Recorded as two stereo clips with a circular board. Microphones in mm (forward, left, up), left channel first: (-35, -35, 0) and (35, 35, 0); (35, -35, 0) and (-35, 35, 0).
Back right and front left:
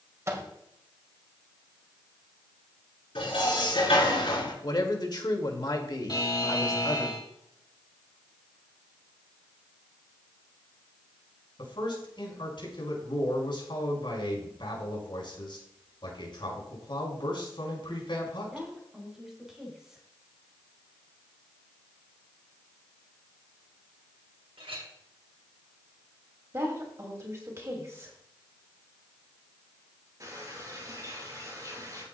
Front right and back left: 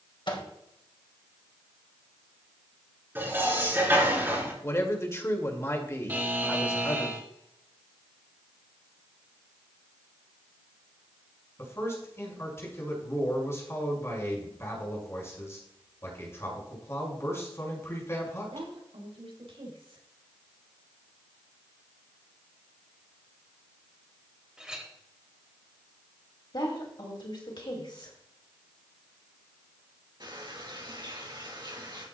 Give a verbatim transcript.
Whatever the true one might be, I was utterly. The first inarticulate roar was followed by a babble of voices, like a tropical cloud bursts on a prefab hut. That alters the case. That alters the case.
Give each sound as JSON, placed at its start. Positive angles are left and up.
{"t": 0.3, "sound": "a microwave", "azimuth_deg": -15, "distance_m": 1.9}
{"t": 3.1, "sound": "dishes clattering", "azimuth_deg": -160, "distance_m": 4.5}
{"t": 4.6, "sound": "a man speaking", "azimuth_deg": -105, "distance_m": 2.0}
{"t": 6.1, "sound": "a buzzer", "azimuth_deg": -160, "distance_m": 1.9}
{"t": 11.6, "sound": "a man speaking", "azimuth_deg": -105, "distance_m": 5.0}
{"t": 18.5, "sound": "a woman speaking", "azimuth_deg": 130, "distance_m": 6.0}
{"t": 24.6, "sound": "a clink", "azimuth_deg": 55, "distance_m": 2.0}
{"t": 26.5, "sound": "a woman speaking", "azimuth_deg": -15, "distance_m": 2.5}
{"t": 30.2, "sound": "a running tap", "azimuth_deg": 95, "distance_m": 6.5}